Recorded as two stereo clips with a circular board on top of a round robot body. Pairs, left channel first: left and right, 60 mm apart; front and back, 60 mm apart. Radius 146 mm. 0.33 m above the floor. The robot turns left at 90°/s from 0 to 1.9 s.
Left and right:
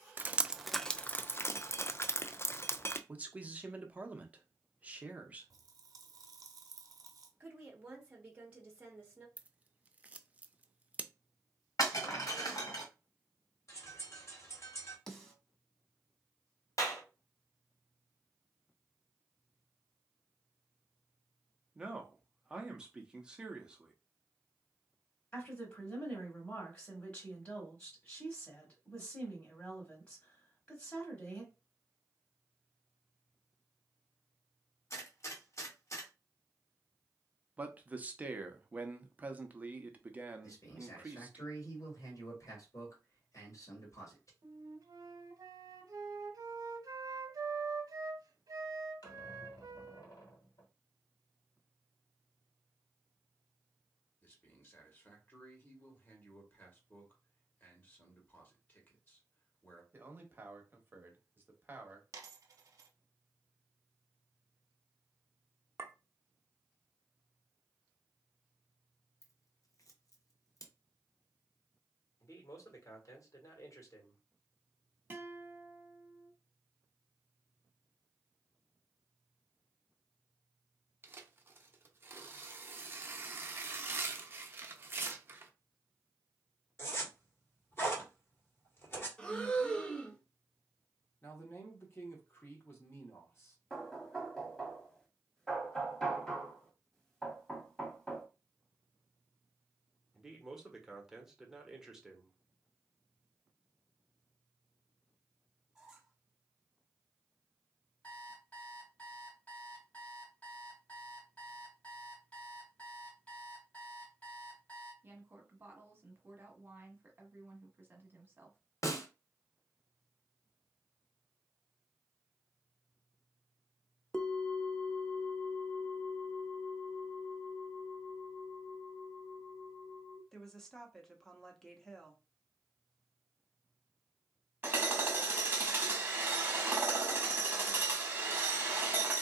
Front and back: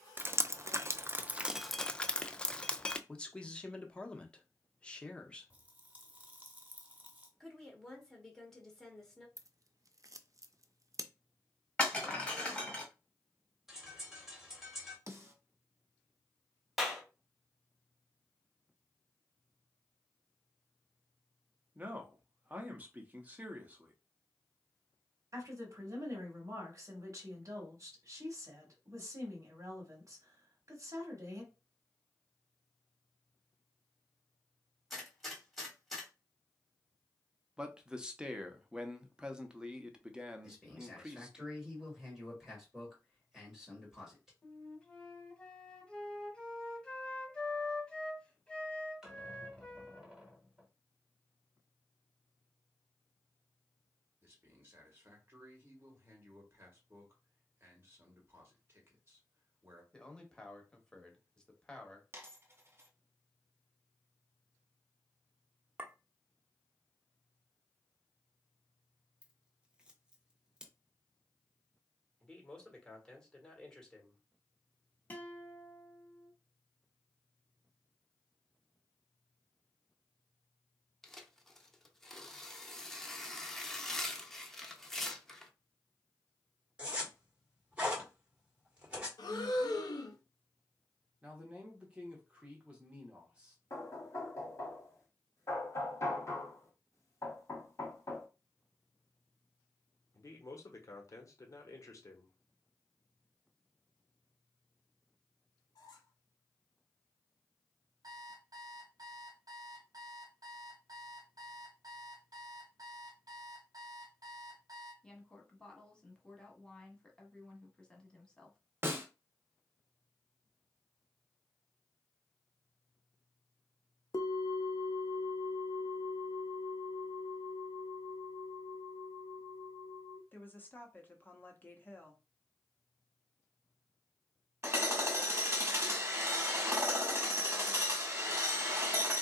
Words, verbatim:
What squeezes him into Parliament? Shares. Could we at once have begun to descend the snow? No, I am speaking seriously. After the preliminary remarks in which he indulged, she said, with seeming irrelevance, that Saturday... But the stare, when presently it began this being increased. Satisfactory, he will hand you a passbook and some deposit. This being satisfactory, he will hand you a passbook and some deposit tickets. Where the only power conferred is the power Indeed, most of the contents did not interest him. Now the name of the king of Crete was Minos. Indeed, most of the contents did not interest him. He uncorked bottles and poured out wine for everyone who presented himself. There was a stoppage upon Ludgate Hill.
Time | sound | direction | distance
0.2 | dripping | 135° right | 0.5 m
3.1 | a man speaking | 55° right | 0.9 m
5.5 | a pop | 115° right | 0.9 m
7.4 | a woman speaking | 85° right | 1.4 m
9.4 | scissors | 155° right | 0.5 m
11.8 | breaking glass | 70° left | 1.8 m
13.7 | a bird | 95° left | 1.9 m
15.1 | a snare drum | 160° left | 1.6 m
16.8 | a clap | 90° left | 1.7 m
21.8 | a man speaking | 155° right | 0.9 m
25.3 | a woman speaking | 145° left | 1.5 m
34.9 | a gunshot | 85° left | 2 m
37.6 | a man speaking | 120° right | 0.9 m
40.4 | a man speaking | 95° left | 1.6 m
44.4 | a flute | 75° right | 0.9 m
49.0 | a squeak | 100° left | 1.4 m
54.2 | a man speaking | 135° left | 1.6 m
59.9 | a man speaking | 70° right | 1.2 m
62.1 | a dropped coin | 125° right | 0.6 m
65.8 | a clink | 125° right | 1.0 m
69.2 | scissors | 105° left | 1.0 m
72.2 | a man speaking | 75° left | 1.7 m
75.1 | a guitar | 45° right | 1.5 m
81.0 | tearing paper | 80° right | 0.9 m
86.8 | a zipper | 115° left | 1.8 m
89.2 | breathing | 15° left | 0.7 m
91.2 | a man speaking | 115° left | 1.1 m
93.7 | knocking | 10° left | 1.5 m
100.2 | a man speaking | 10° right | 1.2 m
105.8 | a squeak | 10° right | 0.8 m
108.0 | an alarm clock | 155° left | 1.2 m
115.0 | a woman speaking | 70° right | 1.4 m
118.8 | a snare drum | 125° left | 0.8 m
124.1 | a bell | 10° left | 0.7 m
130.3 | a woman speaking | 10° left | 1.1 m
134.6 | hammering | 140° right | 1.2 m